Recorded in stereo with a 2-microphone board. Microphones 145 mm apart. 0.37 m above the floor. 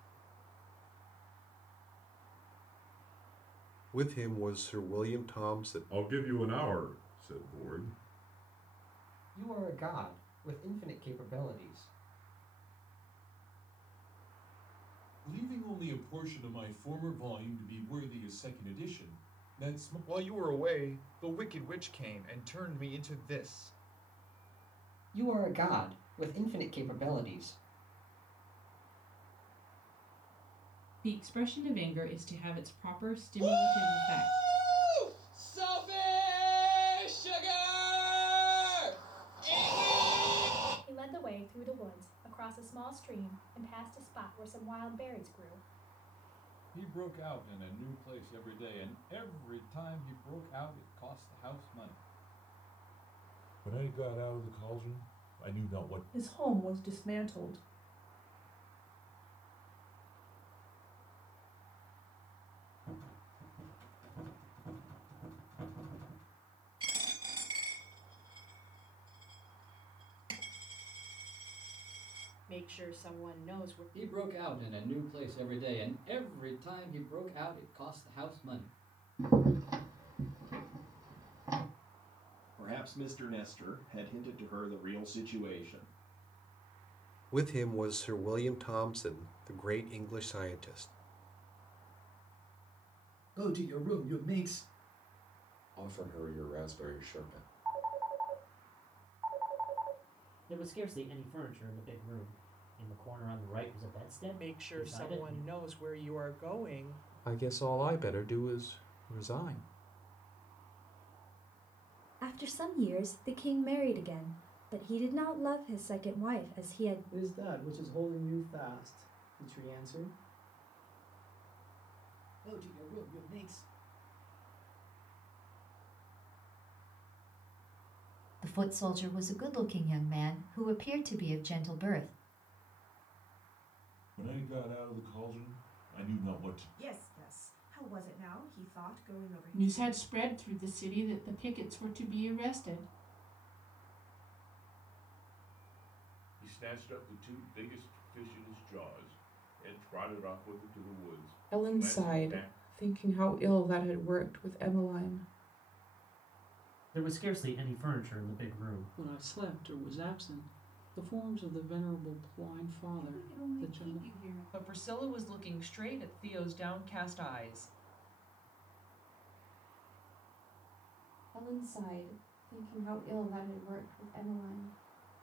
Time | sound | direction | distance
3.9 | a man speaking | 10° left (ahead or behind) | 0.9 m
5.9 | a man speaking | 15° right (ahead or behind) | 5 m
9.3 | a man speaking | 20° right (ahead or behind) | 1.6 m
15.2 | a man speaking | 25° right (ahead or behind) | 1.8 m
20.1 | a man speaking | 5° right (ahead or behind) | 1.1 m
25.1 | a man speaking | 50° right (ahead or behind) | 2 m
31.0 | a woman speaking | 70° right (ahead or behind) | 3 m
33.4 | a shout | 35° right (ahead or behind) | 5 m
39.5 | breathing | 20° right (ahead or behind) | 2.5 m
40.9 | a woman speaking | centre (ahead or behind) | 1.5 m
46.7 | a man speaking | 20° left (ahead or behind) | 1.7 m
53.6 | a man speaking | 35° left (ahead or behind) | 0.9 m
56.1 | a woman speaking | centre (ahead or behind) | 1.6 m
62.9 | a rattle | 20° right (ahead or behind) | 5 m
66.8 | a dropped coin | 35° right (ahead or behind) | 4 m
72.5 | a woman speaking | 10° right (ahead or behind) | 3 m
73.9 | a man speaking | 40° right (ahead or behind) | 5.5 m
79.2 | a crack | 25° right (ahead or behind) | 1.9 m
82.6 | a man speaking | 35° right (ahead or behind) | 2 m
87.3 | a man speaking | 5° left (ahead or behind) | 0.8 m
93.4 | a man speaking | 25° right (ahead or behind) | 6 m
95.8 | a man speaking | 35° right (ahead or behind) | 6 m
97.7 | a phone ringing | 20° right (ahead or behind) | 1.6 m
100.5 | a man speaking | 10° right (ahead or behind) | 5 m
104.4 | a woman speaking | 5° right (ahead or behind) | 0.9 m
107.2 | a woman speaking | 20° left (ahead or behind) | 0.8 m
112.2 | a woman speaking | 20° right (ahead or behind) | 1.1 m
117.1 | a man speaking | 30° right (ahead or behind) | 1.6 m
122.4 | a man speaking | 60° right (ahead or behind) | 3.5 m
128.4 | a woman speaking | 10° right (ahead or behind) | 2.0 m
134.2 | a man speaking | 60° right (ahead or behind) | 2.5 m
136.8 | a woman speaking | 20° right (ahead or behind) | 5 m
139.5 | a woman speaking | 55° right (ahead or behind) | 4 m
146.4 | a man speaking | 30° right (ahead or behind) | 5.5 m
151.5 | a woman speaking | 10° left (ahead or behind) | 1.5 m
156.9 | a man speaking | 25° right (ahead or behind) | 5 m
159.0 | a woman speaking | 45° right (ahead or behind) | 3.5 m
163.0 | a woman speaking | 15° right (ahead or behind) | 4.5 m
164.5 | a woman speaking | 5° left (ahead or behind) | 2.5 m
171.3 | a woman speaking | 25° right (ahead or behind) | 1.6 m